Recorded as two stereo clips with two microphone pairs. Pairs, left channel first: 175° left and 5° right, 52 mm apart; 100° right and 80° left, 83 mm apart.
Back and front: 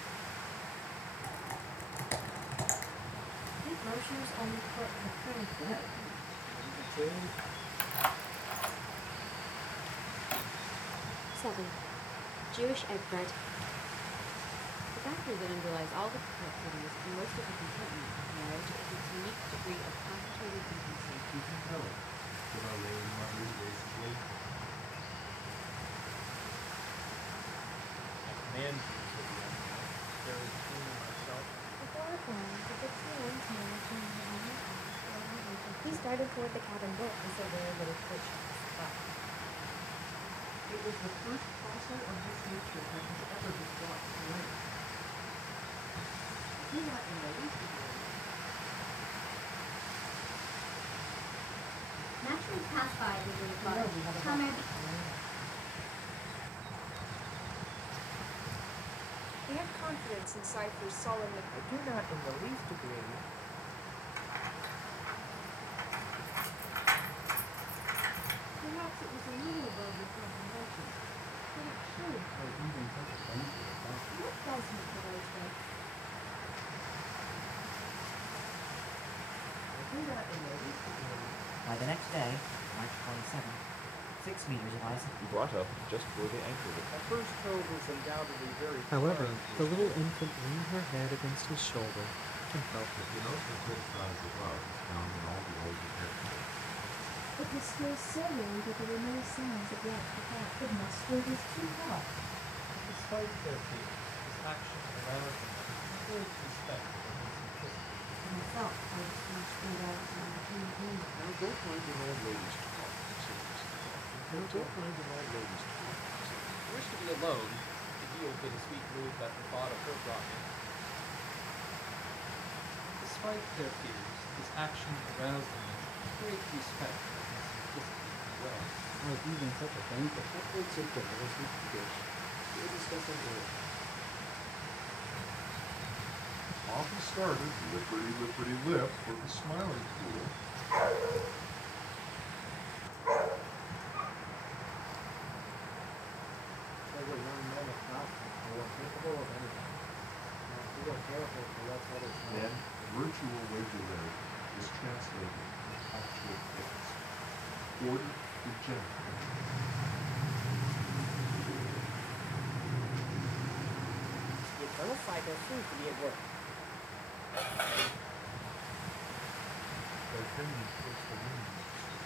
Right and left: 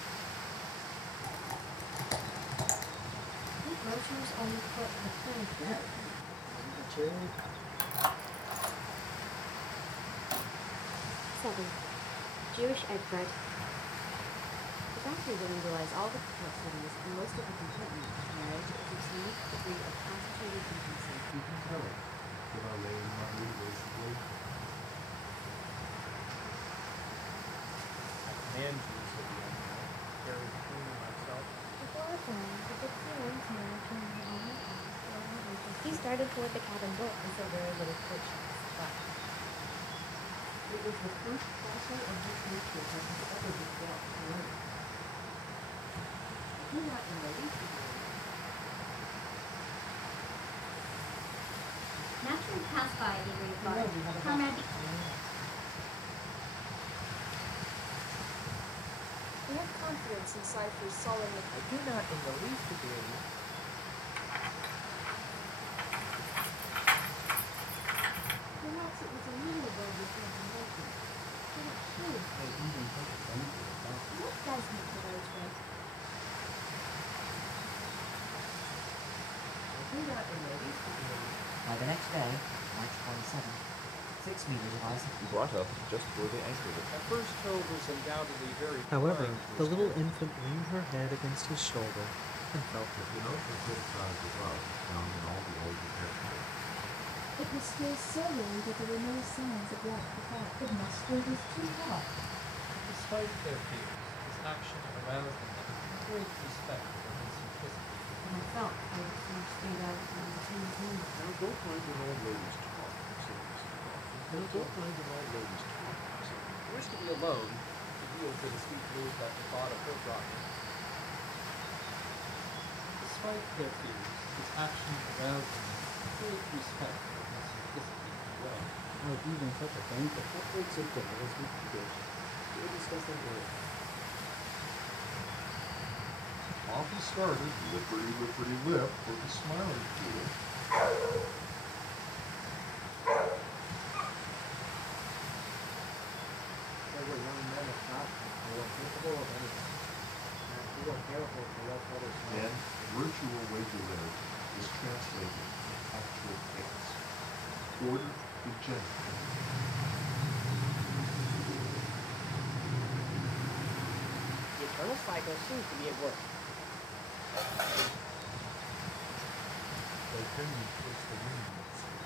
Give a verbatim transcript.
Groceries on the foot and the thing. Seven. Jewish egg bread. The factory that underlies all the complexities and most of the contentment of marriage is its unique degree of concentrated intimacy. You can tell it. Give our lady money, basically. Man's use of the animal. Very true to myself. Before home, the sixty-one town turned the only house. He started toward the cabin boat and so very little fish spot. It was the first fossil of this nature that has ever been brought to Earth. Do not relate to it. Naturally pass by the great large. Comrade. We have confidence in Cypher's solemn. I do not in the least agree. Perhaps it was a little above the comprehension, but it should. What does he relate with? I do not in the least agree. By the next day, March twenty-seventh, six meters of ice brought up just where they anchored it. At first, Toad was undoubtedly very. However, the little infant leaned her head against his shoulder and felt it. You know, the criticized the love found in all the old characters. It was still so early that there were no signs of life without. The mustard was too hot. Despite their fears, his action aroused them with great respect for his simplicity. And I felt I was much spent out on the campaign. Now go find an old lady's talk. Now go find an old lady's talk. He wished to be alone, to yield to the sweet mood that the thought of her brought him. Despite their fears, his action aroused them with great respect for his simplicity and wealth. How even such a banquet, what makes it difficult to dish? We're discussing it. Off he started, lipperty lipperty lip, for the smiling pool. As a young man of fashion, who are capable of anything, and who are careful to let others know. Then, virtual regularity is translated into actual things. Order the gentleman. The eternal cycle seems to be at work. They can be close to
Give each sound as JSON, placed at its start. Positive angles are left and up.
{"t": 1.2, "sound": "typing on a keyboard", "azimuth_deg": -145, "distance_m": 3.0}
{"t": 3.6, "sound": "a woman speaking", "azimuth_deg": 55, "distance_m": 2.5}
{"t": 5.6, "sound": "a man speaking", "azimuth_deg": 170, "distance_m": 5.0}
{"t": 7.4, "sound": "keys jangling", "azimuth_deg": 115, "distance_m": 1.3}
{"t": 11.3, "sound": "a woman speaking", "azimuth_deg": 110, "distance_m": 1.0}
{"t": 15.0, "sound": "a woman speaking", "azimuth_deg": 55, "distance_m": 1.1}
{"t": 21.3, "sound": "a man speaking", "azimuth_deg": 130, "distance_m": 5.0}
{"t": 28.2, "sound": "a man speaking", "azimuth_deg": 130, "distance_m": 2.5}
{"t": 31.8, "sound": "a woman speaking", "azimuth_deg": -170, "distance_m": 1.4}
{"t": 35.8, "sound": "a woman speaking", "azimuth_deg": 0, "distance_m": 1.5}
{"t": 37.2, "sound": "a woman speaking", "azimuth_deg": 145, "distance_m": 1.8}
{"t": 40.7, "sound": "a woman speaking", "azimuth_deg": 85, "distance_m": 3.5}
{"t": 46.5, "sound": "a man speaking", "azimuth_deg": -170, "distance_m": 4.0}
{"t": 52.2, "sound": "a woman speaking", "azimuth_deg": 165, "distance_m": 6.0}
{"t": 53.6, "sound": "a woman speaking", "azimuth_deg": 75, "distance_m": 1.8}
{"t": 59.5, "sound": "a woman speaking", "azimuth_deg": 70, "distance_m": 1.3}
{"t": 61.5, "sound": "a man speaking", "azimuth_deg": -155, "distance_m": 1.2}
{"t": 64.2, "sound": "keys jangling", "azimuth_deg": 15, "distance_m": 1.9}
{"t": 68.6, "sound": "a woman speaking", "azimuth_deg": 65, "distance_m": 4.0}
{"t": 72.3, "sound": "a man speaking", "azimuth_deg": 125, "distance_m": 2.0}
{"t": 74.1, "sound": "a woman speaking", "azimuth_deg": 170, "distance_m": 3.5}
{"t": 79.7, "sound": "a man speaking", "azimuth_deg": 175, "distance_m": 5.5}
{"t": 81.7, "sound": "a man speaking", "azimuth_deg": 130, "distance_m": 2.5}
{"t": 85.2, "sound": "a man speaking", "azimuth_deg": 35, "distance_m": 0.9}
{"t": 86.9, "sound": "a man speaking", "azimuth_deg": -5, "distance_m": 1.2}
{"t": 88.9, "sound": "a man speaking", "azimuth_deg": 150, "distance_m": 0.8}
{"t": 93.0, "sound": "a man speaking", "azimuth_deg": -155, "distance_m": 5.5}
{"t": 97.4, "sound": "a woman speaking", "azimuth_deg": 180, "distance_m": 5.0}
{"t": 100.6, "sound": "a woman speaking", "azimuth_deg": -160, "distance_m": 5.5}
{"t": 102.8, "sound": "a man speaking", "azimuth_deg": 175, "distance_m": 2.5}
{"t": 108.2, "sound": "a woman speaking", "azimuth_deg": 5, "distance_m": 3.0}
{"t": 111.2, "sound": "a man speaking", "azimuth_deg": -105, "distance_m": 1.3}
{"t": 114.3, "sound": "a man speaking", "azimuth_deg": -155, "distance_m": 1.0}
{"t": 116.7, "sound": "a man speaking", "azimuth_deg": -130, "distance_m": 1.5}
{"t": 122.9, "sound": "a man speaking", "azimuth_deg": 90, "distance_m": 3.0}
{"t": 129.0, "sound": "a man speaking", "azimuth_deg": 80, "distance_m": 1.1}
{"t": 130.3, "sound": "a man speaking", "azimuth_deg": -120, "distance_m": 1.6}
{"t": 136.7, "sound": "a man speaking", "azimuth_deg": 70, "distance_m": 3.0}
{"t": 140.7, "sound": "a dog barking", "azimuth_deg": -20, "distance_m": 1.9}
{"t": 146.9, "sound": "a man speaking", "azimuth_deg": 170, "distance_m": 5.5}
{"t": 152.3, "sound": "a man speaking", "azimuth_deg": 180, "distance_m": 3.5}
{"t": 159.0, "sound": "breathing", "azimuth_deg": 90, "distance_m": 3.0}
{"t": 164.6, "sound": "a man speaking", "azimuth_deg": -30, "distance_m": 1.2}
{"t": 167.3, "sound": "dishes clattering", "azimuth_deg": 130, "distance_m": 1.8}
{"t": 170.1, "sound": "a man speaking", "azimuth_deg": -50, "distance_m": 1.7}